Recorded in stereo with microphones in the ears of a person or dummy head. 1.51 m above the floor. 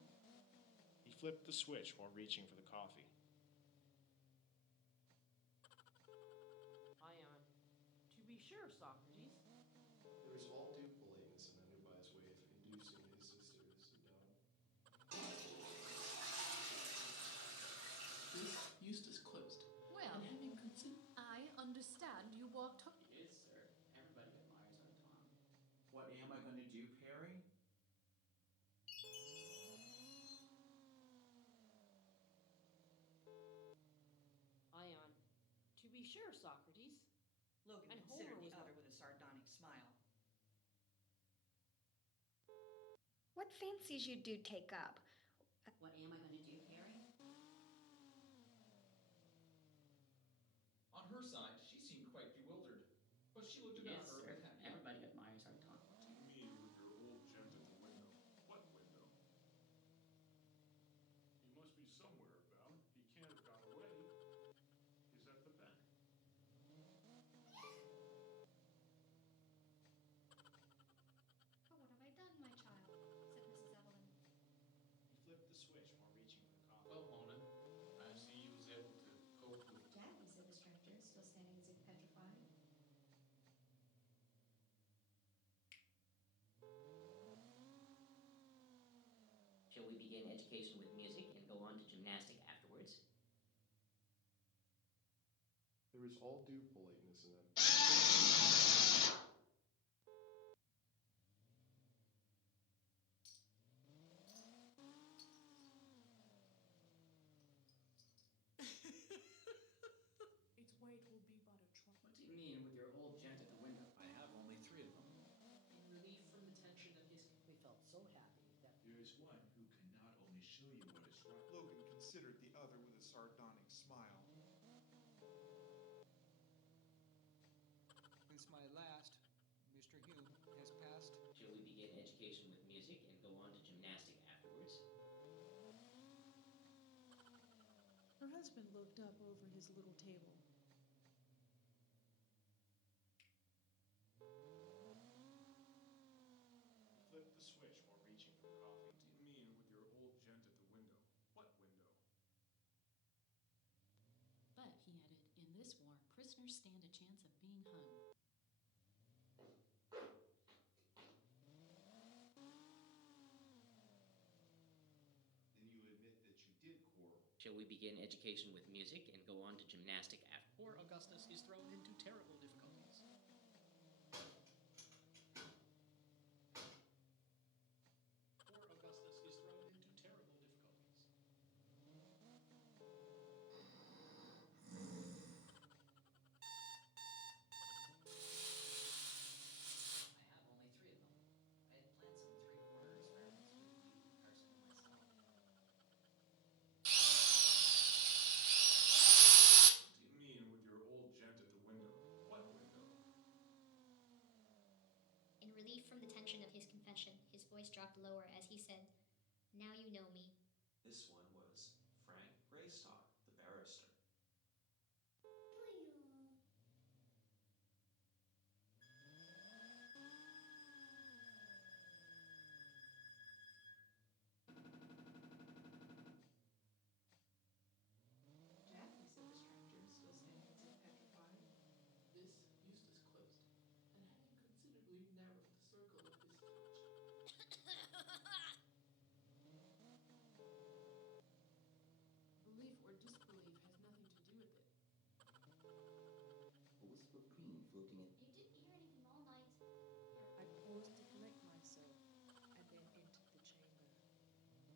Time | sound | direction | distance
1.1 | a man speaking | 35° left (ahead or behind) | 0.5 m
7.0 | a man speaking | centre (ahead or behind) | 0.5 m
10.2 | a man speaking | 70° right (ahead or behind) | 2.5 m
15.1 | a toilet flushing | 70° right (ahead or behind) | 2.5 m
18.3 | a woman speaking | 55° left (ahead or behind) | 1.6 m
19.9 | a woman speaking | 65° right (ahead or behind) | 0.6 m
23.0 | a man speaking | 75° right (ahead or behind) | 3 m
25.9 | a woman speaking | 50° right (ahead or behind) | 0.9 m
28.9 | a chime | 70° left (ahead or behind) | 1.2 m
34.7 | a man speaking | 20° left (ahead or behind) | 0.7 m
37.6 | a man speaking | 5° right (ahead or behind) | 1.5 m
43.4 | a woman speaking | centre (ahead or behind) | 0.6 m
45.8 | a woman speaking | 80° right | 0.9 m
50.9 | a man speaking | 5° left (ahead or behind) | 3 m
53.8 | a man speaking | 5° right (ahead or behind) | 2.5 m
55.9 | a man speaking | 75° left (ahead or behind) | 1.3 m
61.4 | a man speaking | 5° left (ahead or behind) | 1.6 m
67.5 | a gasp | 5° right (ahead or behind) | 4 m
71.7 | a woman speaking | 10° left (ahead or behind) | 1.7 m
75.1 | a man speaking | 35° left (ahead or behind) | 3.5 m
76.9 | a man speaking | centre (ahead or behind) | 4.5 m
79.9 | a woman speaking | 50° right (ahead or behind) | 2.5 m
85.7 | a finger snap | 50° left (ahead or behind) | 2.0 m
89.7 | a man speaking | 20° left (ahead or behind) | 1.2 m
95.9 | a man speaking | 10° right (ahead or behind) | 0.6 m
97.6 | a scream | 25° left (ahead or behind) | 2.5 m
103.2 | a clink | 55° left (ahead or behind) | 1.9 m
108.6 | a giggle | 65° left (ahead or behind) | 0.6 m
110.6 | a woman speaking | 40° left (ahead or behind) | 0.9 m
112.0 | a man speaking | 70° left (ahead or behind) | 1.3 m
114.0 | a man speaking | 40° right (ahead or behind) | 0.8 m
115.7 | a woman speaking | 85° right | 3.5 m
117.5 | a man speaking | 35° right (ahead or behind) | 0.6 m
118.8 | a man speaking | 50° left (ahead or behind) | 2.5 m
121.5 | a man speaking | 40° left (ahead or behind) | 0.9 m
128.3 | a man speaking | 60° right (ahead or behind) | 0.5 m
131.3 | a man speaking | 25° left (ahead or behind) | 1.6 m
138.2 | a woman speaking | 55° left (ahead or behind) | 0.5 m
143.2 | a finger snap | 50° left (ahead or behind) | 4 m
146.9 | a man speaking | centre (ahead or behind) | 4 m
148.9 | a man speaking | 70° left (ahead or behind) | 1.2 m
154.6 | a woman speaking | 65° left (ahead or behind) | 0.9 m
159.4 | a zipper | 25° right (ahead or behind) | 2 m
165.5 | a man speaking | 55° right (ahead or behind) | 3.5 m
167.4 | a man speaking | 50° right (ahead or behind) | 0.8 m
170.6 | a man speaking | 55° right (ahead or behind) | 0.7 m
174.1 | a door slam | 15° right (ahead or behind) | 3 m
178.5 | a man speaking | 40° right (ahead or behind) | 1.5 m
183.5 | snoring | 60° right (ahead or behind) | 1.4 m
186.4 | an alarm clock | 50° right (ahead or behind) | 1.1 m
188.1 | crumpling | 80° right | 3 m
190.1 | a man speaking | 85° right | 3 m
196.8 | a drill | 80° right | 0.9 m
199.8 | a man speaking | 70° right (ahead or behind) | 2 m
205.4 | a woman speaking | 45° left (ahead or behind) | 1.1 m
210.8 | a man speaking | 25° right (ahead or behind) | 1.9 m
215.5 | a child speaking | 65° right (ahead or behind) | 3 m
218.8 | a flute | 80° left | 2 m
224.5 | a gunshot | 30° left (ahead or behind) | 3 m
228.7 | a woman speaking | 5° right (ahead or behind) | 3.5 m
232.1 | a woman speaking | 85° right | 3.5 m
237.3 | a cough | 55° left (ahead or behind) | 0.6 m
242.4 | a woman speaking | 70° left (ahead or behind) | 1.2 m
246.8 | a man speaking | 15° right (ahead or behind) | 2.5 m
248.2 | a woman speaking | 20° right (ahead or behind) | 2.5 m
250.4 | a woman speaking | 45° right (ahead or behind) | 0.6 m